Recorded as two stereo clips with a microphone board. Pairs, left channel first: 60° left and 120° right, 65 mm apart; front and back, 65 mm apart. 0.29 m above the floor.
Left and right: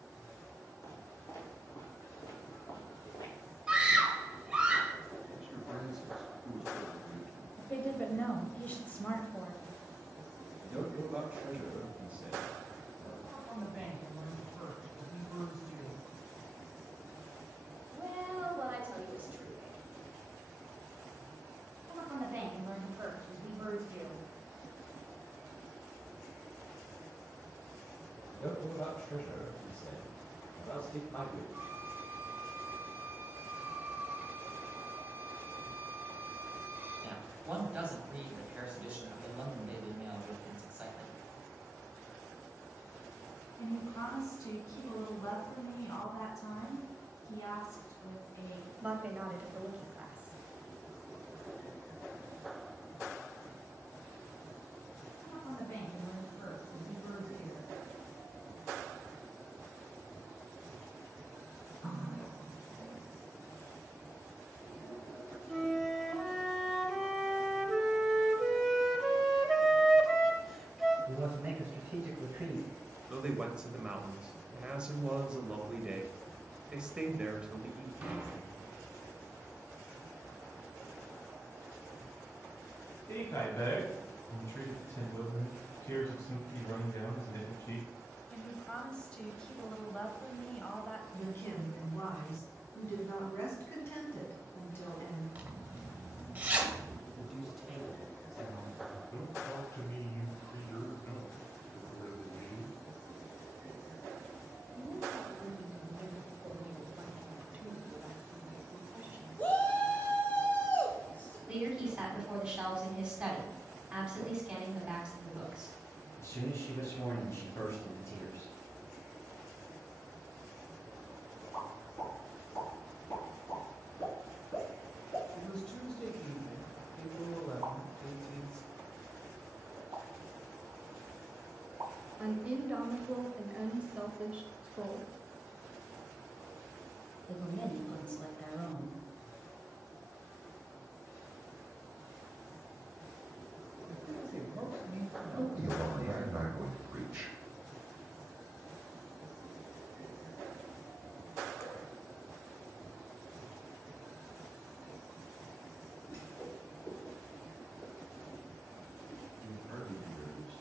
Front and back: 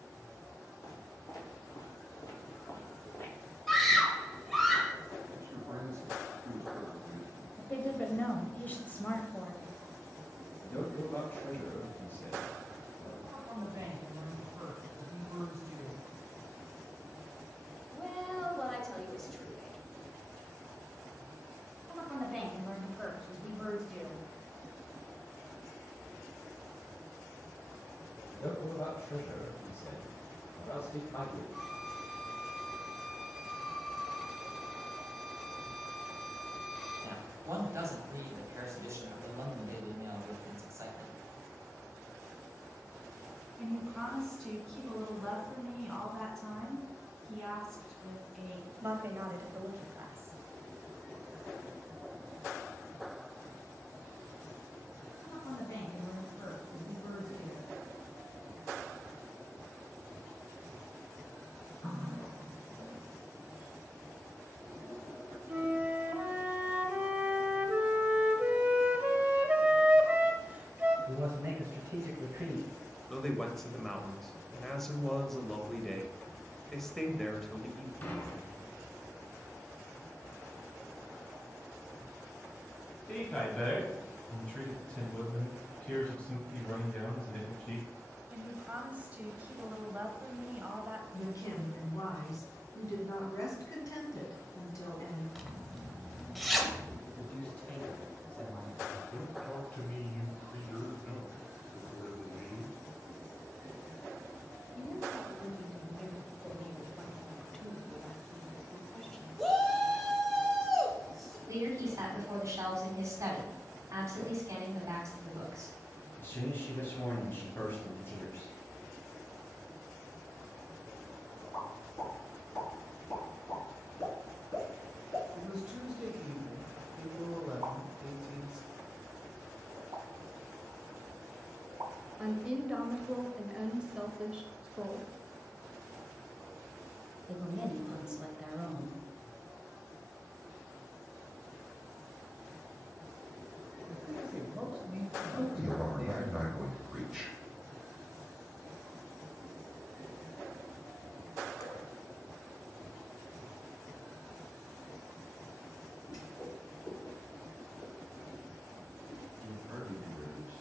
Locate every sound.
0.8 s footsteps: 15° left, 3.5 m; by 3.3 s 55° left, 2.5 m
3.7 s a scream: 80° right, 1.0 m
5.3 s a man speaking: 160° left, 1.6 m
7.6 s a woman speaking: 30° left, 1.0 m
10.6 s a man speaking: 50° right, 2.5 m
13.2 s a woman speaking: 160° left, 2 m
17.9 s a woman speaking: 80° right, 1.4 m
21.9 s a woman speaking: 85° right, 1.1 m
28.3 s a man speaking: 10° left, 1.1 m
31.5 s a violin: 85° right, 0.6 m
37.0 s a man speaking: straight behind, 1.6 m
43.6 s a woman speaking: 85° left, 2 m
48.8 s a woman speaking: straight behind, 1.2 m
55.2 s a woman speaking: 20° left, 2.5 m
61.8 s a running tap: 15° left, 3 m
65.5 s a flute: 150° left, 0.7 m
71.1 s a man speaking: 150° right, 1.7 m
73.1 s a man speaking: 75° right, 0.9 m
78.0 s dishes clattering: 50° right, 2.0 m
83.1 s a man speaking: 65° left, 1.8 m
88.3 s a woman speaking: 125° left, 1.2 m
91.1 s a woman speaking: 15° left, 2 m
95.3 s a zipper: 85° right, 0.8 m
97.1 s a man speaking: 35° right, 1.7 m
99.1 s a man speaking: 50° left, 1.7 m
104.7 s a woman speaking: 75° right, 1.4 m
109.4 s a shout: 85° left, 1.0 m
111.5 s a woman speaking: 170° left, 2 m
116.2 s a man speaking: 40° left, 1.8 m
121.5 s a pop: 20° left, 3.5 m
125.3 s a man speaking: 115° left, 1.0 m
127.6 s a pop: 150° right, 0.7 m
132.2 s a woman speaking: 135° right, 1.0 m
137.3 s a woman speaking: 115° left, 1.2 m
143.9 s a man speaking: 115° right, 1.1 m
145.4 s a man speaking: 85° right, 1.2 m
151.6 s dripping: 15° left, 0.9 m
156.1 s a whoosh: 15° left, 3.5 m
159.4 s a man speaking: 130° left, 1.8 m